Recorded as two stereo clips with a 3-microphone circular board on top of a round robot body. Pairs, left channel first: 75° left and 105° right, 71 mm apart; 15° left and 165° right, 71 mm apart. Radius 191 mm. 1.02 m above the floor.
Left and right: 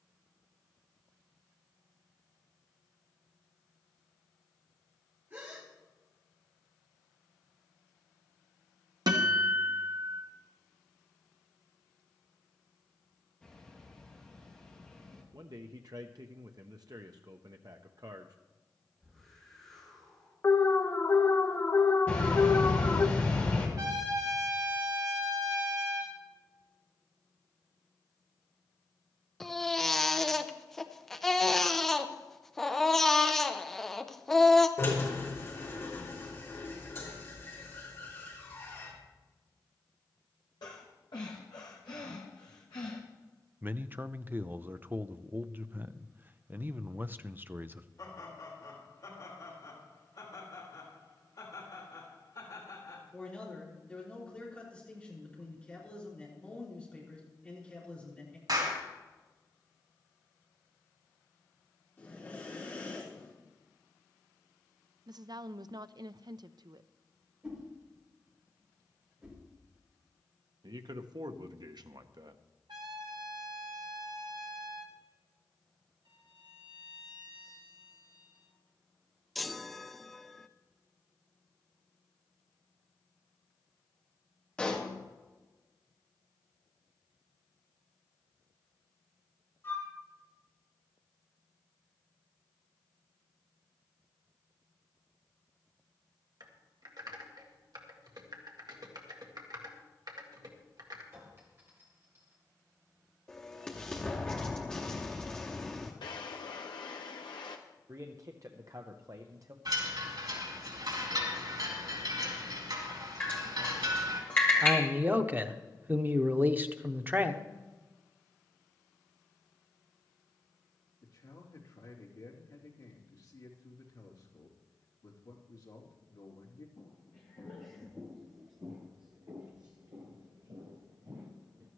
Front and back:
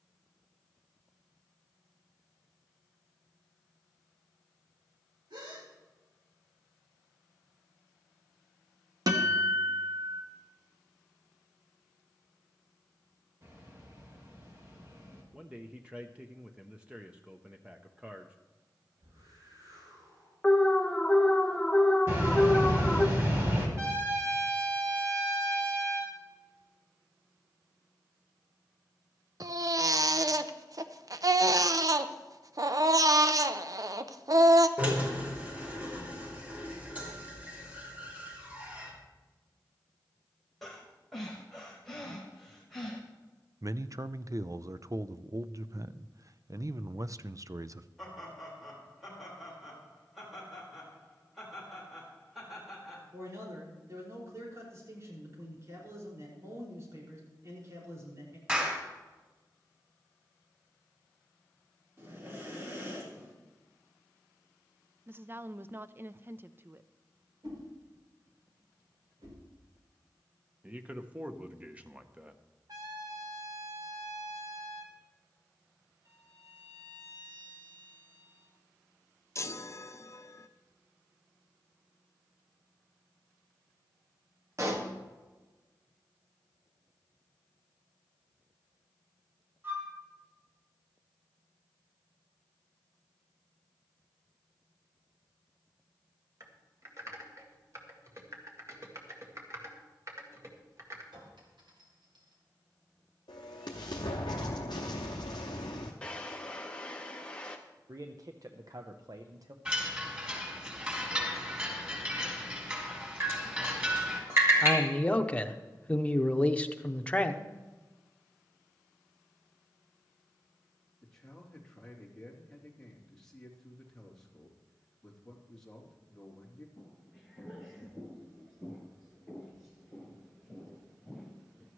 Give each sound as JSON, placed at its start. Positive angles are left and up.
{"t": 5.3, "sound": "a gasp", "azimuth_deg": -170, "distance_m": 2.5}
{"t": 9.1, "sound": "a guitar", "azimuth_deg": -135, "distance_m": 1.0}
{"t": 13.4, "sound": "a bird", "azimuth_deg": 150, "distance_m": 3.0}
{"t": 15.3, "sound": "a man speaking", "azimuth_deg": -95, "distance_m": 0.7}
{"t": 19.0, "sound": "a whoosh", "azimuth_deg": 160, "distance_m": 7.0}
{"t": 20.4, "sound": "an alarm", "azimuth_deg": 80, "distance_m": 1.0}
{"t": 22.1, "sound": "a bird", "azimuth_deg": 140, "distance_m": 2.5}
{"t": 23.8, "sound": "a trumpet", "azimuth_deg": -120, "distance_m": 4.5}
{"t": 29.4, "sound": "a baby crying", "azimuth_deg": 160, "distance_m": 0.7}
{"t": 34.8, "sound": "a drill", "azimuth_deg": 125, "distance_m": 3.0}
{"t": 40.6, "sound": "breathing", "azimuth_deg": 100, "distance_m": 1.1}
{"t": 43.6, "sound": "a man speaking", "azimuth_deg": -160, "distance_m": 0.7}
{"t": 48.0, "sound": "laughter", "azimuth_deg": 105, "distance_m": 4.5}
{"t": 53.1, "sound": "a man speaking", "azimuth_deg": 150, "distance_m": 5.5}
{"t": 58.5, "sound": "a clap", "azimuth_deg": -95, "distance_m": 3.5}
{"t": 62.0, "sound": "breathing", "azimuth_deg": 140, "distance_m": 3.0}
{"t": 65.1, "sound": "a woman speaking", "azimuth_deg": -110, "distance_m": 0.6}
{"t": 67.4, "sound": "a whoosh", "azimuth_deg": 180, "distance_m": 4.0}
{"t": 70.6, "sound": "a man speaking", "azimuth_deg": -95, "distance_m": 0.9}
{"t": 72.7, "sound": "a trumpet", "azimuth_deg": -120, "distance_m": 0.7}
{"t": 76.0, "sound": "a violin", "azimuth_deg": -125, "distance_m": 1.2}
{"t": 79.3, "sound": "a chime", "azimuth_deg": -15, "distance_m": 0.8}
{"t": 84.6, "sound": "a pop", "azimuth_deg": 150, "distance_m": 1.8}
{"t": 89.6, "sound": "a flute", "azimuth_deg": 130, "distance_m": 7.5}
{"t": 96.4, "sound": "typing on a keyboard", "azimuth_deg": -120, "distance_m": 1.8}
{"t": 101.1, "sound": "a clink", "azimuth_deg": -165, "distance_m": 2.0}
{"t": 103.3, "sound": "an explosion", "azimuth_deg": 0, "distance_m": 0.6}
{"t": 106.0, "sound": "a drawer", "azimuth_deg": 90, "distance_m": 0.8}
{"t": 107.9, "sound": "a man speaking", "azimuth_deg": -140, "distance_m": 0.8}
{"t": 109.7, "sound": "a chime", "azimuth_deg": -95, "distance_m": 4.0}
{"t": 113.2, "sound": "dripping", "azimuth_deg": 140, "distance_m": 1.1}
{"t": 114.6, "sound": "a man speaking", "azimuth_deg": -50, "distance_m": 1.1}
{"t": 121.0, "sound": "a man speaking", "azimuth_deg": 100, "distance_m": 3.0}
{"t": 126.8, "sound": "footsteps", "azimuth_deg": 105, "distance_m": 1.2}